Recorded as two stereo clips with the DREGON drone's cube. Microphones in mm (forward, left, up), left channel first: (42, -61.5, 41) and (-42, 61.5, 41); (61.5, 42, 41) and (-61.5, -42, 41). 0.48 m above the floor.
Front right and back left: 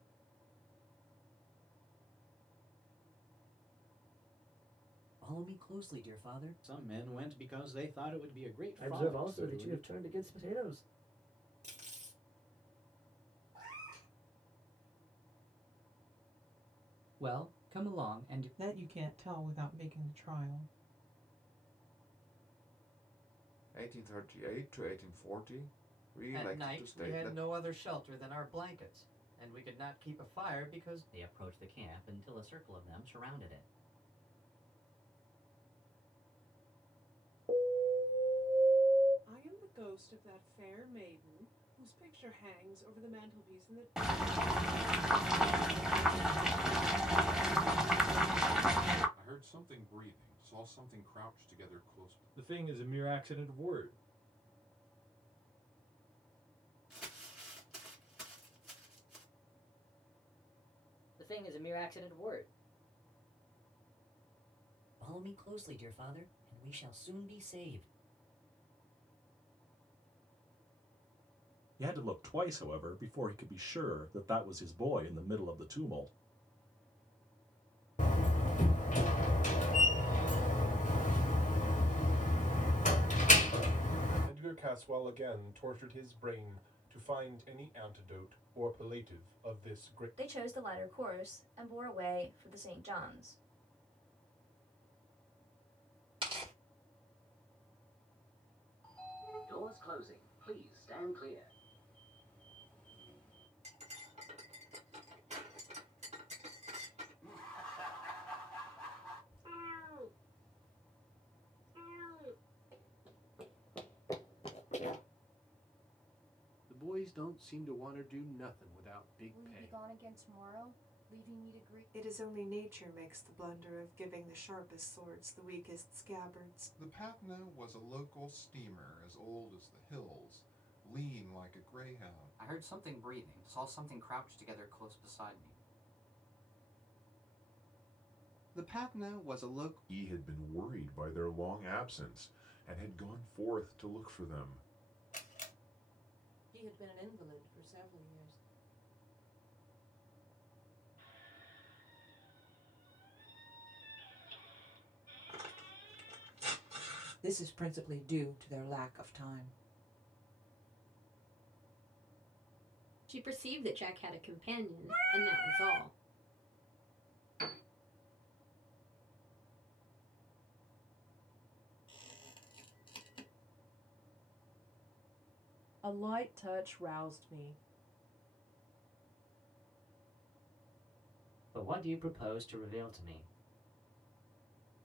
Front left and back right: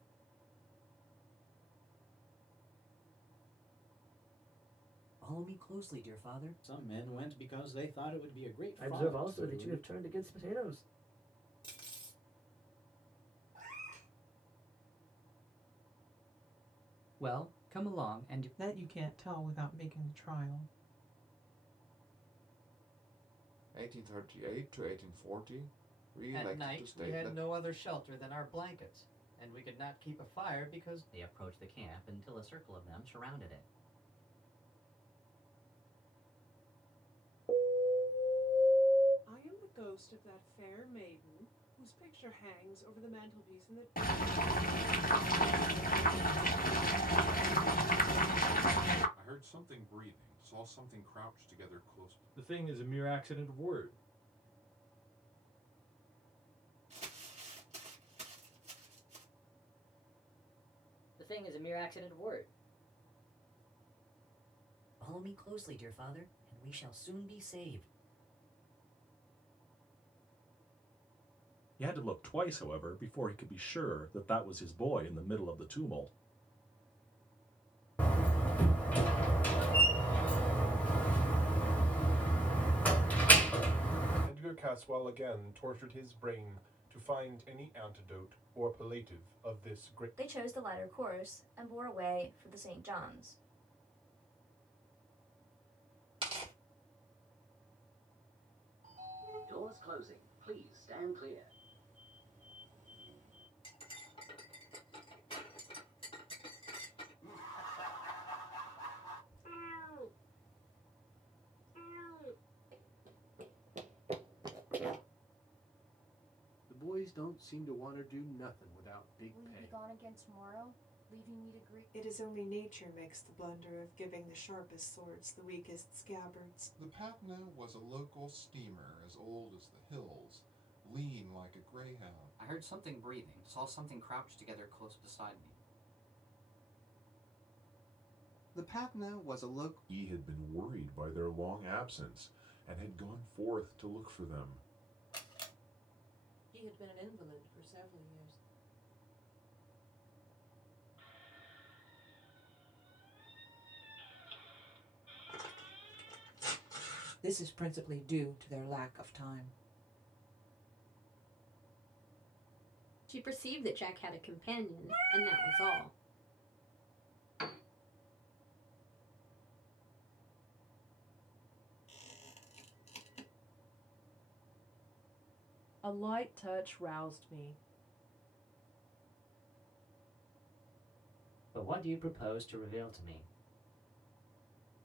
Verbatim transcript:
Follow me closely, dear father. Some men went because they thought it would be a great I observe also food. that you have turned against potatoes. Well, come along, and... That you can't tell without making the trial. eighteen thirty-eight to eighteen forty, we At night, to state we had that no other shelter than our blankets, and we could not keep a fire because... They approached the camp until a circle of them surrounded it. I am the ghost of that fair maiden whose picture hangs over the mantelpiece in the... I heard something breathing, saw something crouched together close. The thing is a mere accident of word. The thing is a mere accident of word. Follow me closely, dear father, and we shall soon be saved. He had to look twice, however, before he could be sure that that was his boy in the middle of the tumult. Edgar Caswell again tortured his brain to find any antidote or palliative of this great... They chose the latter course and bore away for the Saint John's. Doors closing. Please stand clear. The boys don't seem to want to do nothing without big pay. Will you be gone again tomorrow, leaving me to greet? It is only nature makes the blunder of giving the sharpest swords the weakest scabbards. The Patna was a local steamer as old as the hills, lean like a greyhound. I heard something breathing, saw something crouched together close beside me. The Patna was a local... He had been worried by their long absence and had gone forth to look for them. He had been an invalid for several years. This is principally due to their lack of time. She perceived that Jack had a companion, and that was all. A light touch roused me. But what do you propose to reveal to me?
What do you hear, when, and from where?
5.2 s a man speaking: 155° left, 1.3 m
6.6 s a man speaking: 45° left, 0.8 m
8.8 s a man speaking: 115° left, 1.7 m
11.6 s cutlery clinking: 90° left, 1.2 m
13.6 s a cat meowing: 175° right, 1.2 m
17.2 s a man speaking: 120° left, 0.8 m
18.6 s a woman speaking: 130° left, 1.0 m
23.7 s a man speaking: 115° right, 0.8 m
26.3 s a man speaking: 80° left, 1.5 m
31.1 s a man speaking: 120° left, 1.6 m
37.5 s an alarm: 85° left, 1.0 m
39.3 s a woman speaking: 70° left, 1.2 m
44.0 s boiling: 40° left, 0.5 m
49.2 s a man speaking: 155° left, 1.4 m
52.4 s a man speaking: 130° left, 1.2 m
56.9 s crumpling: 150° right, 1.5 m
61.2 s a man speaking: 10° right, 0.8 m
65.0 s a man speaking: 135° left, 1.8 m
71.8 s a man speaking: 100° left, 0.8 m
78.0 s a door slam: 45° right, 0.8 m
84.2 s a man speaking: 140° left, 1.7 m
90.2 s a woman speaking: 145° left, 1.9 m
96.2 s tearing paper: 170° left, 1.2 m
98.8 s a sliding door: 135° right, 0.8 m
103.6 s cutlery clinking: 85° left, 1.2 m
107.2 s laughter: 20° left, 0.9 m
109.3 s a cat meowing: 65° left, 1.1 m
112.7 s running footsteps: 160° right, 1.4 m; by 115.0 s 55° right, 0.8 m
116.7 s a man speaking: 25° left, 0.8 m
119.3 s a woman speaking: 165° left, 0.8 m
121.9 s a woman speaking: 50° left, 1.3 m
126.8 s a man speaking: 130° right, 1.0 m
132.4 s a man speaking: 170° right, 1.8 m
138.6 s a man speaking: 55° left, 0.7 m
139.9 s a man speaking: 135° right, 0.9 m
145.1 s a camera shutter: 25° right, 0.7 m
146.5 s a woman speaking: 175° left, 1.4 m
151.0 s a squeak: 140° left, 1.6 m
155.3 s tearing paper: 95° left, 1.3 m
157.2 s a woman speaking: 175° left, 1.4 m
163.1 s a woman speaking: 100° left, 1.1 m
164.9 s singing: 145° right, 1.4 m
167.4 s a piano: 130° left, 1.5 m
171.9 s a squeak: straight ahead, 0.7 m
175.8 s a woman speaking: 90° left, 0.8 m
181.5 s a man speaking: 75° left, 1.7 m